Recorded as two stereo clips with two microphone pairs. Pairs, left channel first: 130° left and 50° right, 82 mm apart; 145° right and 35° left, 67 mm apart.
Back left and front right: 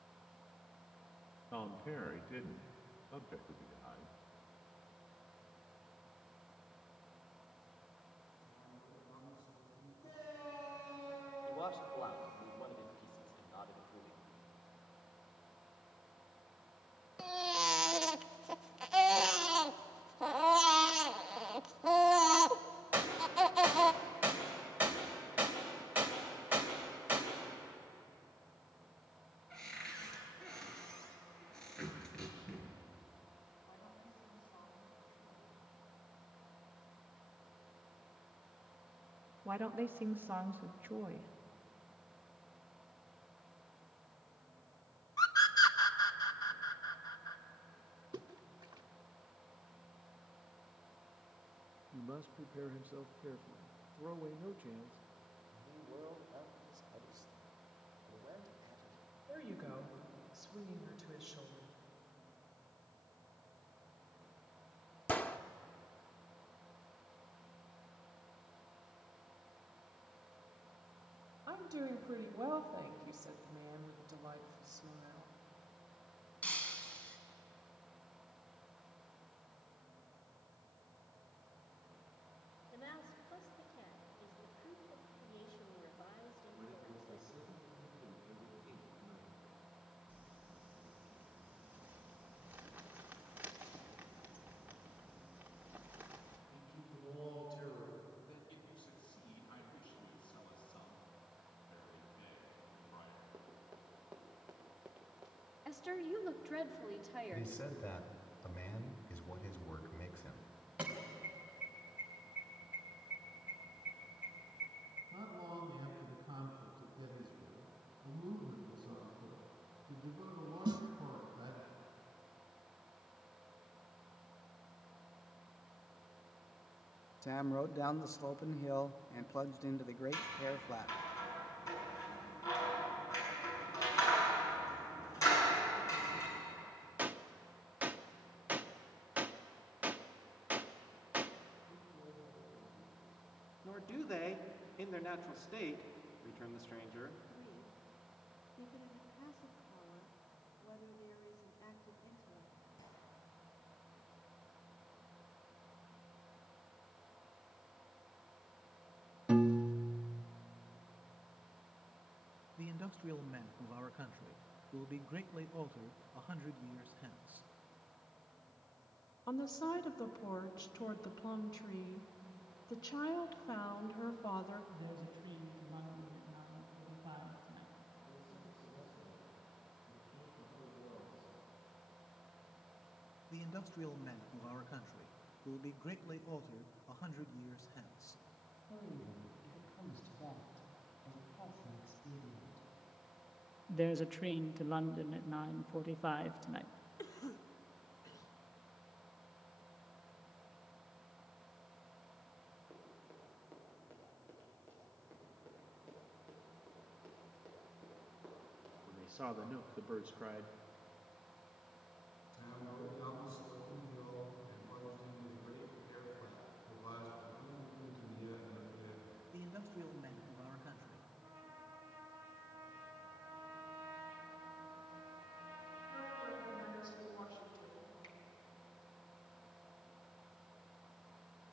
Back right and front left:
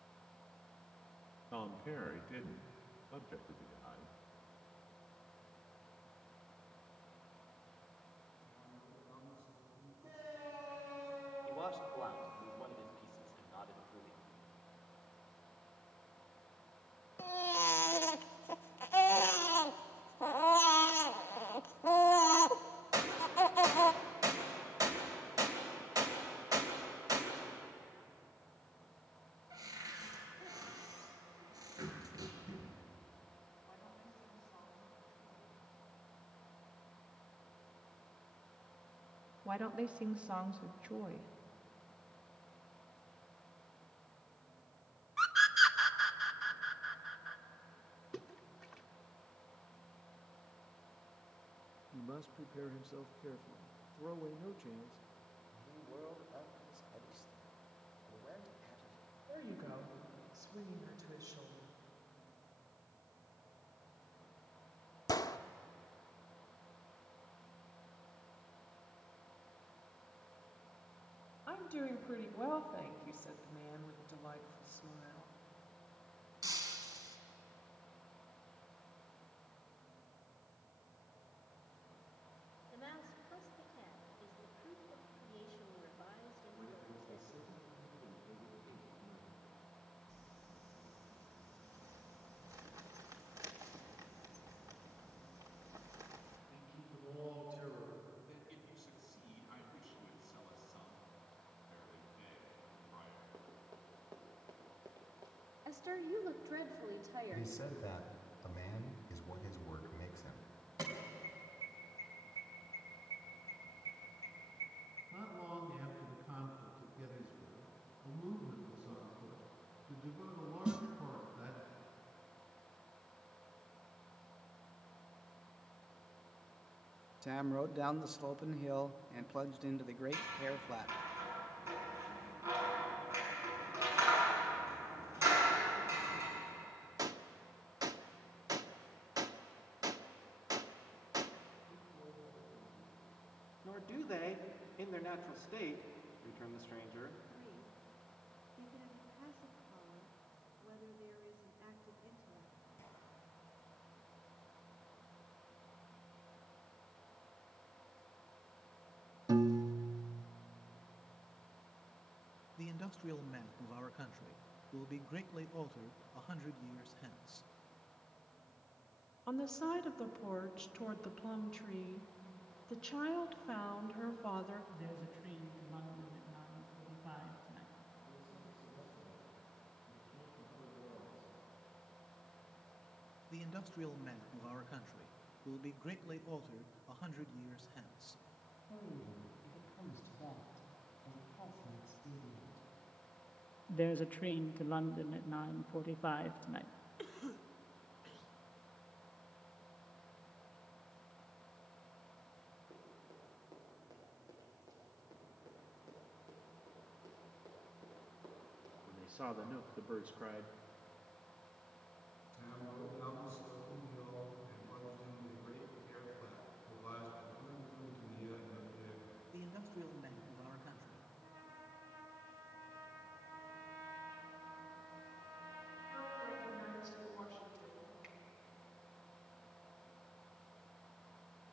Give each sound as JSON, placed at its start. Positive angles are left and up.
{"t": 1.5, "sound": "a man speaking", "azimuth_deg": 145, "distance_m": 1.0}
{"t": 8.4, "sound": "a man speaking", "azimuth_deg": 145, "distance_m": 6.5}
{"t": 10.0, "sound": "a shout", "azimuth_deg": 85, "distance_m": 7.0}
{"t": 11.5, "sound": "a man speaking", "azimuth_deg": 135, "distance_m": 2.5}
{"t": 17.2, "sound": "a baby crying", "azimuth_deg": -130, "distance_m": 0.5}
{"t": 22.9, "sound": "a gunshot", "azimuth_deg": 15, "distance_m": 3.0}
{"t": 29.5, "sound": "a cupboard door", "azimuth_deg": 45, "distance_m": 4.0}
{"t": 33.6, "sound": "a woman speaking", "azimuth_deg": 140, "distance_m": 5.0}
{"t": 39.5, "sound": "a woman speaking", "azimuth_deg": -20, "distance_m": 1.0}
{"t": 45.2, "sound": "a scream", "azimuth_deg": 120, "distance_m": 1.2}
{"t": 48.1, "sound": "a splash", "azimuth_deg": -55, "distance_m": 0.9}
{"t": 51.9, "sound": "a man speaking", "azimuth_deg": -40, "distance_m": 0.5}
{"t": 55.5, "sound": "a man speaking", "azimuth_deg": -40, "distance_m": 1.7}
{"t": 59.3, "sound": "a woman speaking", "azimuth_deg": 35, "distance_m": 4.0}
{"t": 65.1, "sound": "a gunshot", "azimuth_deg": -160, "distance_m": 0.7}
{"t": 71.5, "sound": "a woman speaking", "azimuth_deg": -70, "distance_m": 1.1}
{"t": 76.4, "sound": "breaking glass", "azimuth_deg": 55, "distance_m": 1.9}
{"t": 82.7, "sound": "a woman speaking", "azimuth_deg": 140, "distance_m": 1.9}
{"t": 86.5, "sound": "a man speaking", "azimuth_deg": 30, "distance_m": 7.0}
{"t": 90.1, "sound": "crumpling", "azimuth_deg": 15, "distance_m": 2.0}
{"t": 96.5, "sound": "a man speaking", "azimuth_deg": 105, "distance_m": 8.5}
{"t": 98.2, "sound": "a man speaking", "azimuth_deg": 125, "distance_m": 6.0}
{"t": 103.3, "sound": "running footsteps", "azimuth_deg": 15, "distance_m": 4.0}
{"t": 105.7, "sound": "a woman speaking", "azimuth_deg": 35, "distance_m": 1.8}
{"t": 107.3, "sound": "a man speaking", "azimuth_deg": 175, "distance_m": 1.8}
{"t": 110.8, "sound": "an alarm", "azimuth_deg": 20, "distance_m": 4.0}
{"t": 115.1, "sound": "a man speaking", "azimuth_deg": -30, "distance_m": 4.0}
{"t": 120.7, "sound": "a snare drum", "azimuth_deg": -40, "distance_m": 0.6}
{"t": 127.2, "sound": "a man speaking", "azimuth_deg": 120, "distance_m": 0.6}
{"t": 130.1, "sound": "scissors", "azimuth_deg": 80, "distance_m": 8.0}
{"t": 137.0, "sound": "a gunshot", "azimuth_deg": 20, "distance_m": 0.7}
{"t": 141.7, "sound": "a man speaking", "azimuth_deg": 85, "distance_m": 5.5}
{"t": 143.6, "sound": "a man speaking", "azimuth_deg": 165, "distance_m": 1.4}
{"t": 147.3, "sound": "a woman speaking", "azimuth_deg": 100, "distance_m": 1.4}
{"t": 152.8, "sound": "a gunshot", "azimuth_deg": 160, "distance_m": 5.5}
{"t": 159.3, "sound": "a piano", "azimuth_deg": 25, "distance_m": 0.5}
{"t": 162.6, "sound": "a man speaking", "azimuth_deg": -80, "distance_m": 0.6}
{"t": 169.3, "sound": "a woman speaking", "azimuth_deg": 140, "distance_m": 1.5}
{"t": 174.7, "sound": "a woman speaking", "azimuth_deg": -25, "distance_m": 4.5}
{"t": 178.1, "sound": "a man speaking", "azimuth_deg": 110, "distance_m": 7.0}
{"t": 183.3, "sound": "a man speaking", "azimuth_deg": 140, "distance_m": 0.9}
{"t": 188.7, "sound": "a woman speaking", "azimuth_deg": 175, "distance_m": 1.9}
{"t": 193.7, "sound": "a woman speaking", "azimuth_deg": -140, "distance_m": 0.7}
{"t": 197.0, "sound": "a cough", "azimuth_deg": 130, "distance_m": 1.0}
{"t": 202.7, "sound": "running footsteps", "azimuth_deg": 65, "distance_m": 9.0}
{"t": 208.9, "sound": "a man speaking", "azimuth_deg": -5, "distance_m": 1.0}
{"t": 212.3, "sound": "a man speaking", "azimuth_deg": 145, "distance_m": 8.5}
{"t": 219.3, "sound": "a man speaking", "azimuth_deg": 5, "distance_m": 2.0}
{"t": 221.1, "sound": "a trumpet", "azimuth_deg": 10, "distance_m": 4.0}
{"t": 225.9, "sound": "a woman speaking", "azimuth_deg": 145, "distance_m": 6.0}
{"t": 228.0, "sound": "a finger snap", "azimuth_deg": 115, "distance_m": 2.5}